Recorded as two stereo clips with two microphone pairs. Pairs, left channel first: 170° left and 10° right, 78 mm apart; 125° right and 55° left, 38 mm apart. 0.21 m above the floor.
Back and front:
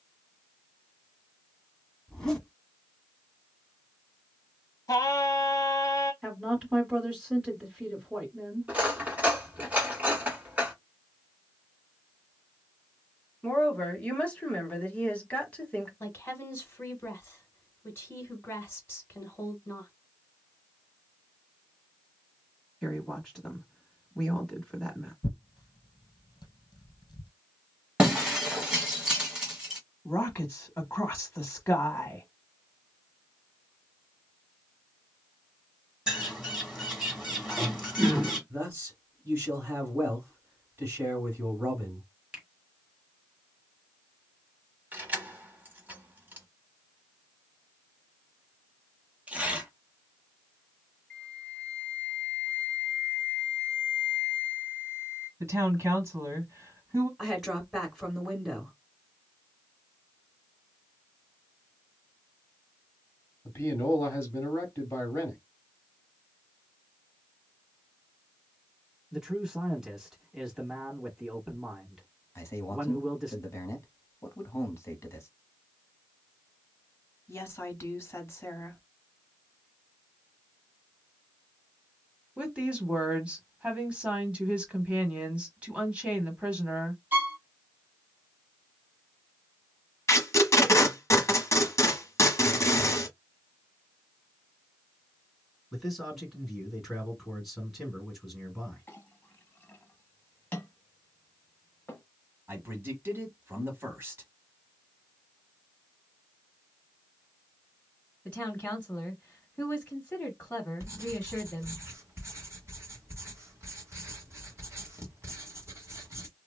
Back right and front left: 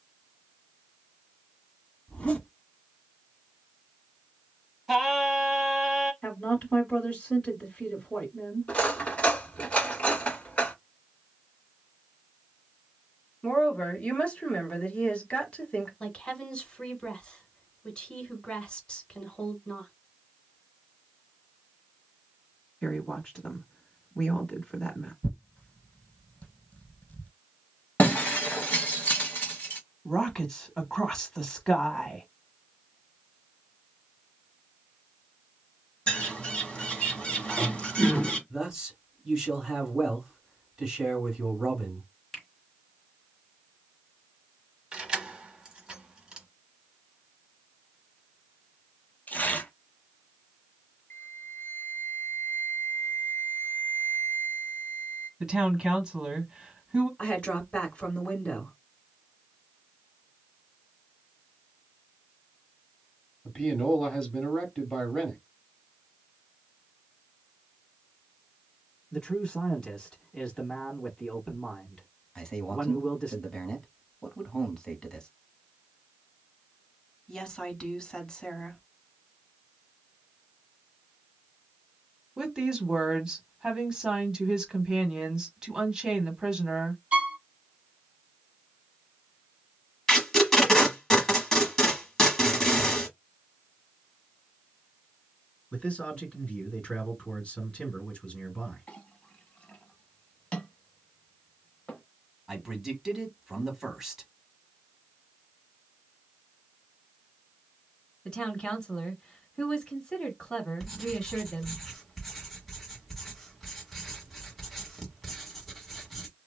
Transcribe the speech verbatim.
Have not my brother scented the feet of white men? Moreover, you must remember that he has got to think like heaven's free breath, which he who grasps can hold not. Harry watched them. We all did, for that map. Rockets across the sky. Thus you shall have wealth to share with your Robin. The town councillor, who I had dropped back from the window. A pianola has been erected by Rennick. The true scientist is the man with the open mind. I say, Watson, one who will dis- said the baronet. What would Holmes say to this? Yes, I do, said Sarah. With these words, having signed to his companions to unchain the prisoner, with this object in view, they traveled towards some timber which was nearby. I predicted it from the first. The town councillor, who was considered clever, reassured them.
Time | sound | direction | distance
2.1 | a zipper | 110° right | 1.6 m
4.9 | singing | 140° left | 0.8 m
6.2 | a woman speaking | 80° right | 1.4 m
8.7 | cutlery clinking | 80° right | 1.2 m
13.4 | a woman speaking | 135° right | 1.2 m
16.0 | a woman speaking | 160° right | 1.4 m
22.8 | a woman speaking | 105° right | 1.1 m
25.2 | tearing paper | 170° right | 1.1 m
28.0 | breaking glass | 90° right | 1.4 m
30.1 | a woman speaking | 175° right | 1.0 m
36.1 | a bird | 85° right | 1.9 m
38.5 | a man speaking | straight ahead | 1.5 m
42.3 | a finger snap | 75° right | 1.4 m
44.9 | keys jangling | 15° left | 1.0 m
49.3 | tearing paper | 85° right | 0.8 m
51.1 | a flute | 115° right | 1.1 m
55.4 | a woman speaking | 10° right | 1.8 m
57.2 | a woman speaking | 90° right | 1.7 m
63.5 | a man speaking | 170° right | 1.4 m
69.1 | a man speaking | 85° right | 1.0 m
72.3 | a man speaking | straight behind | 1.1 m
77.3 | a woman speaking | 175° right | 1.2 m
82.4 | a woman speaking | 25° left | 1.0 m
87.1 | a violin | 30° left | 0.8 m
90.1 | tape being pulled | 165° left | 1.2 m
95.7 | a man speaking | 95° right | 2.0 m
98.9 | a clink | 145° right | 0.8 m
102.5 | a man speaking | 20° right | 1.2 m
108.2 | a woman speaking | 145° right | 1.0 m
110.8 | writing | 40° right | 1.1 m